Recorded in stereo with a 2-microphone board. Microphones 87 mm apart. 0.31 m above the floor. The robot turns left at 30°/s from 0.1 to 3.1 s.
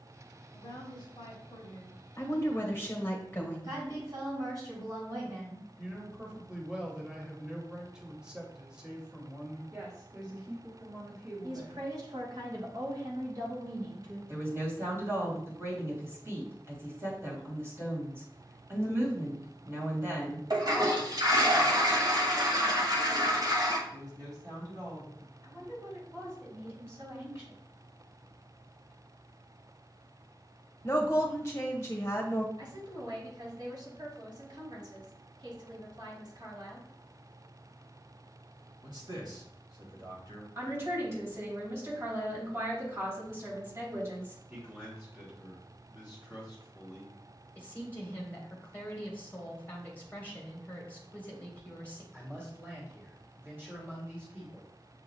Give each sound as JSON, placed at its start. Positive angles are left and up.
{"t": 0.5, "sound": "a woman speaking", "azimuth_deg": 90, "distance_m": 1.3}
{"t": 2.2, "sound": "a woman speaking", "side_deg": 30, "distance_m": 1.1}
{"t": 3.6, "sound": "a woman speaking", "side_deg": -50, "distance_m": 2.0}
{"t": 5.8, "sound": "a man speaking", "side_deg": -10, "distance_m": 1.1}
{"t": 9.7, "sound": "a woman speaking", "side_deg": -35, "distance_m": 2.0}
{"t": 11.4, "sound": "a woman speaking", "side_deg": -50, "distance_m": 1.7}
{"t": 14.3, "sound": "a woman speaking", "side_deg": -30, "distance_m": 2.0}
{"t": 20.5, "sound": "a toilet flushing", "side_deg": -55, "distance_m": 0.9}
{"t": 23.9, "sound": "a woman speaking", "side_deg": -50, "distance_m": 2.5}
{"t": 25.4, "sound": "a woman speaking", "side_deg": -30, "distance_m": 2.5}
{"t": 30.8, "sound": "a woman speaking", "side_deg": 30, "distance_m": 1.2}
{"t": 32.6, "sound": "a woman speaking", "side_deg": -60, "distance_m": 2.5}
{"t": 38.8, "sound": "a man speaking", "side_deg": -55, "distance_m": 1.7}
{"t": 40.5, "sound": "a woman speaking", "side_deg": -30, "distance_m": 2.5}
{"t": 44.5, "sound": "a man speaking", "side_deg": -25, "distance_m": 1.8}
{"t": 47.5, "sound": "a woman speaking", "side_deg": 20, "distance_m": 1.1}
{"t": 52.1, "sound": "a man speaking", "side_deg": -25, "distance_m": 1.6}